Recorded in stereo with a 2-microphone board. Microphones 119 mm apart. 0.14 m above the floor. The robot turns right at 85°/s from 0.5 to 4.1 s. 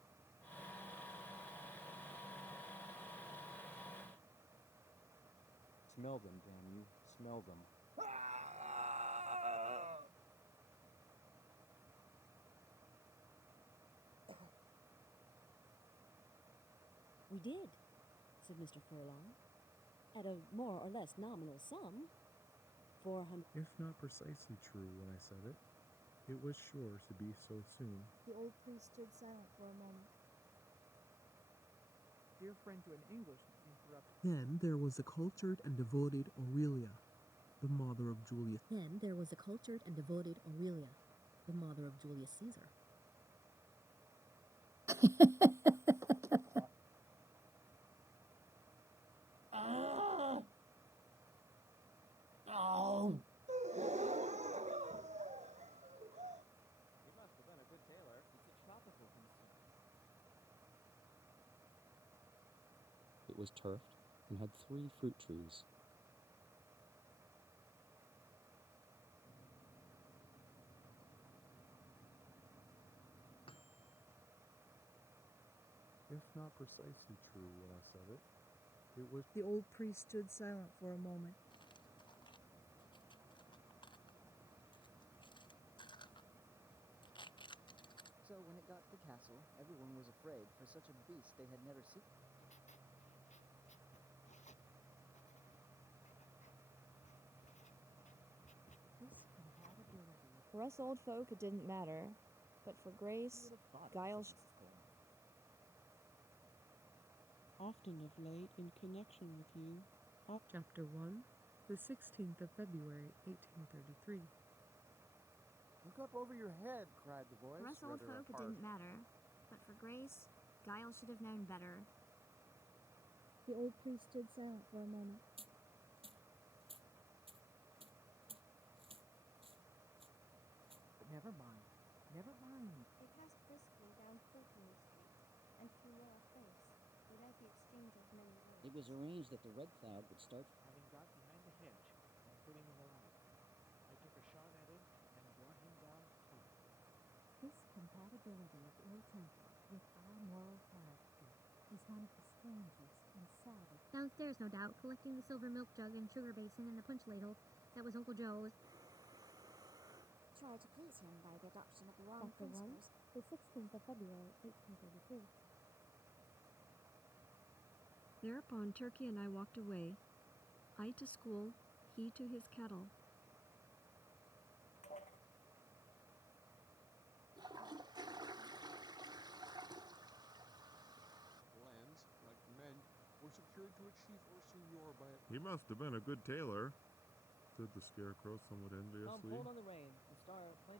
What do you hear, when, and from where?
5.9 s a man speaking: 80° left
8.0 s a scream: 75° right (ahead or behind)
14.3 s a cough: 50° right (ahead or behind)
17.3 s a woman speaking: 40° left (ahead or behind)
23.5 s a man speaking: 20° left (ahead or behind)
28.3 s a woman speaking: 75° right (ahead or behind)
32.4 s a woman speaking: 25° right (ahead or behind)
34.2 s a woman speaking: 30° left (ahead or behind)
38.7 s a woman speaking: 35° right (ahead or behind)
44.9 s a giggle: 25° right (ahead or behind)
49.5 s a shout: 65° right (ahead or behind)
53.5 s a gasp: 80° right
57.0 s a man speaking: 30° left (ahead or behind)
58.3 s a man speaking: 50° left (ahead or behind)
63.3 s a man speaking: 50° right (ahead or behind)
69.2 s a microwave: 50° left (ahead or behind)
76.1 s a man speaking: 15° left (ahead or behind)
79.3 s a woman speaking: 20° left (ahead or behind)
81.5 s cutlery clinking: 40° left (ahead or behind)
88.2 s a man speaking: 10° right (ahead or behind)
92.1 s writing: 85° left
99.0 s a woman speaking: 15° right (ahead or behind)
100.5 s a woman speaking: 25° right (ahead or behind)
103.3 s a man speaking: 70° right (ahead or behind)
107.6 s a woman speaking: 65° left (ahead or behind)
110.5 s a woman speaking: 15° right (ahead or behind)
115.8 s a man speaking: 15° right (ahead or behind)
117.6 s a woman speaking: 20° left (ahead or behind)
123.5 s a woman speaking: 45° right (ahead or behind)
125.4 s a dropped coin: 50° right (ahead or behind)
131.0 s a woman speaking: 30° right (ahead or behind)
133.0 s a woman speaking: 75° left (ahead or behind)
138.6 s a man speaking: 50° right (ahead or behind)
140.6 s a man speaking: 10° right (ahead or behind)
147.4 s a woman speaking: 20° right (ahead or behind)
153.9 s a woman speaking: 30° right (ahead or behind)
158.6 s breathing: 35° right (ahead or behind)
160.3 s a woman speaking: 45° right (ahead or behind)
162.2 s a woman speaking: 20° left (ahead or behind)
168.2 s a woman speaking: 10° left (ahead or behind)
174.8 s dishes clattering: 80° left
177.4 s a toilet flushing: 35° right (ahead or behind)
181.5 s a man speaking: centre (ahead or behind)
185.3 s a man speaking: 20° left (ahead or behind)
189.1 s a man speaking: 60° left (ahead or behind)